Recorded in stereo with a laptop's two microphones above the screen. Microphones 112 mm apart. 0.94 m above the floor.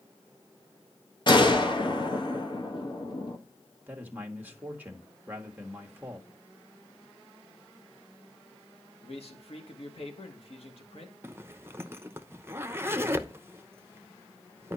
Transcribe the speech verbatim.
That is my misfortune rather than my fault. Erasing freak of your paper and refusing to print.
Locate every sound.
1.3 s a gunshot: 45° left (ahead or behind), 1.1 m
3.9 s a man speaking: 15° right (ahead or behind), 1.3 m
9.0 s a man speaking: 60° left (ahead or behind), 1.7 m
11.2 s a zipper: 20° right (ahead or behind), 0.7 m